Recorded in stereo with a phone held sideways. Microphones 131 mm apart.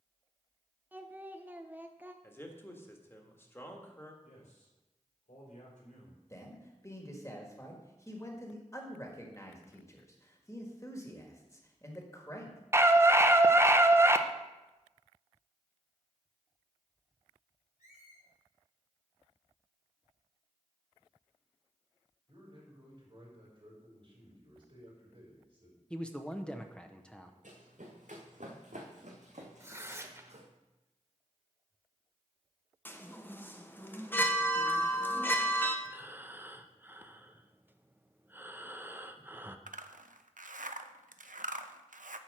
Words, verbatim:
As if to assist him, a strong current. Yes, all the afternoon. Then, being dissatisfied, he went to the unrecognized teachers, the enthusiasts, and the crank. You're never going to ride that dreadful machine of yours day after day, said. He was the one Democrat in town.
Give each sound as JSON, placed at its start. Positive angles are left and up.
{"t": 0.9, "sound": "singing", "side_deg": -15, "distance_m": 0.7}
{"t": 2.2, "sound": "a man speaking", "side_deg": 20, "distance_m": 1.5}
{"t": 4.2, "sound": "a man speaking", "side_deg": 75, "distance_m": 4.5}
{"t": 6.3, "sound": "a man speaking", "side_deg": 25, "distance_m": 1.7}
{"t": 12.7, "sound": "a scream", "side_deg": -20, "distance_m": 0.6}
{"t": 17.8, "sound": "a squeak", "side_deg": 85, "distance_m": 3.5}
{"t": 22.3, "sound": "a man speaking", "side_deg": -35, "distance_m": 4.5}
{"t": 25.9, "sound": "a man speaking", "side_deg": 5, "distance_m": 0.8}
{"t": 27.4, "sound": "running footsteps", "side_deg": -70, "distance_m": 3.5}
{"t": 29.6, "sound": "tearing paper", "side_deg": -20, "distance_m": 0.9}
{"t": 32.9, "sound": "a chime", "side_deg": 15, "distance_m": 1.0}
{"t": 35.9, "sound": "breathing", "side_deg": -15, "distance_m": 0.6}
{"t": 39.7, "sound": "a zipper", "side_deg": -85, "distance_m": 0.6}